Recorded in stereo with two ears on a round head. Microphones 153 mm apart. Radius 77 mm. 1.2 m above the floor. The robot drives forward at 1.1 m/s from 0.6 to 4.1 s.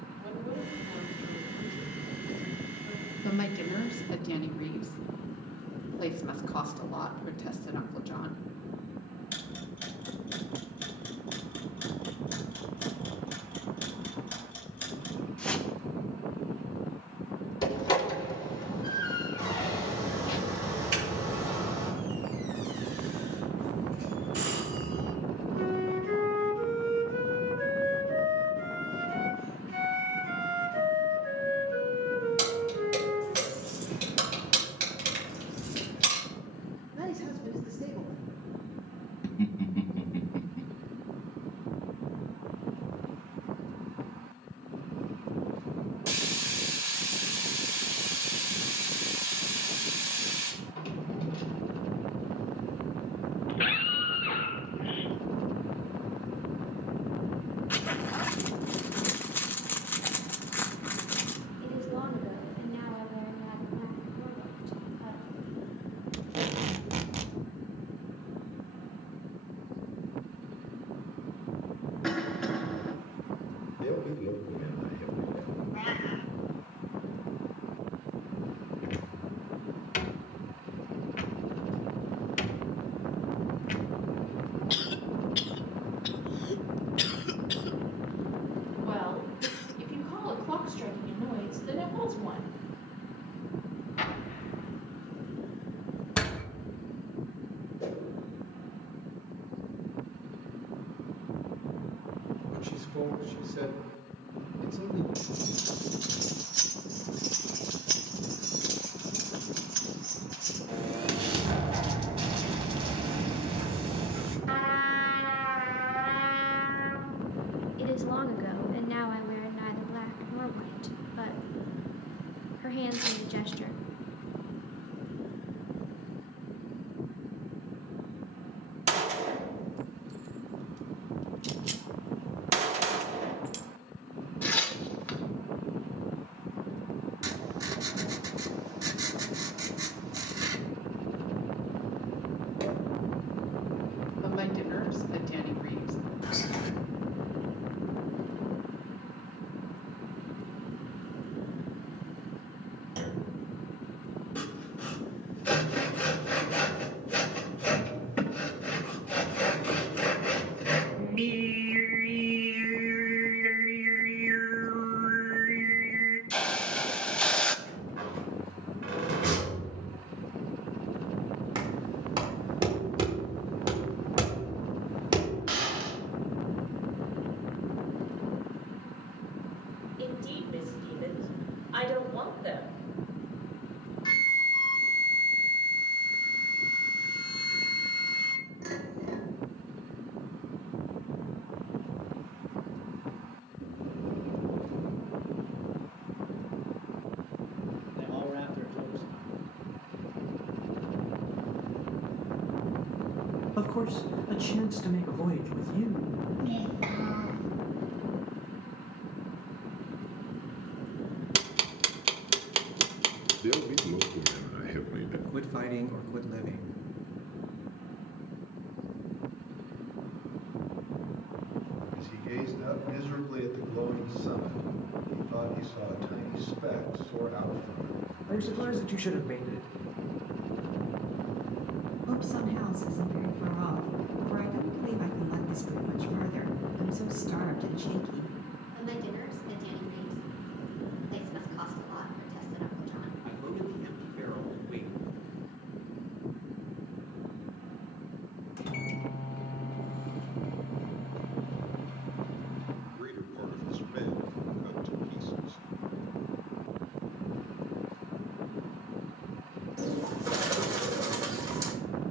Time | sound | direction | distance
0.2 | a woman speaking | 75° right (ahead or behind) | 3.5 m
3.2 | a woman speaking | 55° left (ahead or behind) | 1.0 m
9.3 | ticking | 10° left (ahead or behind) | 4 m
15.4 | a whoosh | 5° left (ahead or behind) | 0.6 m
17.6 | a door slam | 25° left (ahead or behind) | 3 m
19.4 | a squeak | 20° right (ahead or behind) | 4.5 m
20.9 | a doorbell | 65° right (ahead or behind) | 6 m
25.5 | a flute | 70° right (ahead or behind) | 5.5 m
32.4 | keys jangling | 55° right (ahead or behind) | 6 m
37.0 | a man speaking | 25° right (ahead or behind) | 1.1 m
39.2 | laughter | 15° left (ahead or behind) | 1.1 m
46.1 | frying | 15° right (ahead or behind) | 3 m
50.6 | a drawer | 30° left (ahead or behind) | 2 m
53.5 | a scream | 50° left (ahead or behind) | 1.3 m
57.7 | a zipper | 10° left (ahead or behind) | 0.5 m
61.6 | a woman speaking | 35° right (ahead or behind) | 5.5 m
66.1 | tape being pulled | 40° right (ahead or behind) | 0.6 m
72.0 | a cough | centre (ahead or behind) | 1.8 m
73.8 | a man speaking | 70° left (ahead or behind) | 1.7 m
75.7 | a cat meowing | 40° left (ahead or behind) | 1.1 m
78.8 | a cupboard door | 45° left (ahead or behind) | 0.6 m
84.7 | a cough | 65° left (ahead or behind) | 0.7 m
88.8 | a woman speaking | 10° right (ahead or behind) | 2 m
94.0 | an explosion | 45° left (ahead or behind) | 0.9 m
96.2 | a door slam | 5° left (ahead or behind) | 0.8 m
97.8 | a whoosh | 25° left (ahead or behind) | 4 m
102.5 | a man speaking | 75° right (ahead or behind) | 3.5 m
105.2 | keys jangling | 85° right | 5.5 m
110.7 | an explosion | 35° right (ahead or behind) | 1.3 m
114.5 | a trumpet | 80° right | 2.5 m
117.8 | a woman speaking | 70° left (ahead or behind) | 0.8 m
122.9 | tearing paper | 10° right (ahead or behind) | 1.2 m
128.9 | a gunshot | 40° right (ahead or behind) | 1.1 m
134.4 | tearing paper | 10° left (ahead or behind) | 1.3 m
137.2 | writing | 20° right (ahead or behind) | 0.8 m
142.6 | a pop | 30° right (ahead or behind) | 1.6 m
144.2 | a woman speaking | 25° left (ahead or behind) | 3 m
146.2 | whispering | 35° left (ahead or behind) | 1.6 m
153.0 | a clunk | 60° right (ahead or behind) | 1.4 m
154.3 | sawing | 10° left (ahead or behind) | 4.5 m
161.0 | singing | 50° right (ahead or behind) | 1.2 m
166.3 | a hiss | 5° left (ahead or behind) | 0.5 m
167.7 | a rattle | 65° right (ahead or behind) | 4 m
171.6 | knocking | 25° right (ahead or behind) | 2.0 m
175.5 | a gunshot | 50° right (ahead or behind) | 3 m
180.0 | a woman speaking | 30° right (ahead or behind) | 2 m
184.1 | a flute | 25° left (ahead or behind) | 0.6 m
188.6 | dishes clattering | 55° right (ahead or behind) | 2.5 m
193.6 | knocking | 80° right | 5 m
198.0 | a man speaking | 40° right (ahead or behind) | 0.9 m
203.6 | a man speaking | 20° left (ahead or behind) | 1.0 m
206.4 | a child speaking | 45° right (ahead or behind) | 6 m
211.3 | ticking | 35° right (ahead or behind) | 0.6 m
213.4 | a man speaking | 60° right (ahead or behind) | 0.9 m
215.3 | a man speaking | 55° right (ahead or behind) | 0.9 m
221.9 | a man speaking | 80° right | 3 m
228.3 | a man speaking | 10° left (ahead or behind) | 1.1 m
232.1 | a woman speaking | 35° right (ahead or behind) | 3.5 m
238.7 | a woman speaking | 30° right (ahead or behind) | 4 m
243.2 | a man speaking | 45° right (ahead or behind) | 2.0 m
248.6 | a microwave | 65° left (ahead or behind) | 1.8 m
252.8 | a man speaking | 65° right (ahead or behind) | 1.3 m
259.8 | a bird | 20° right (ahead or behind) | 2.0 m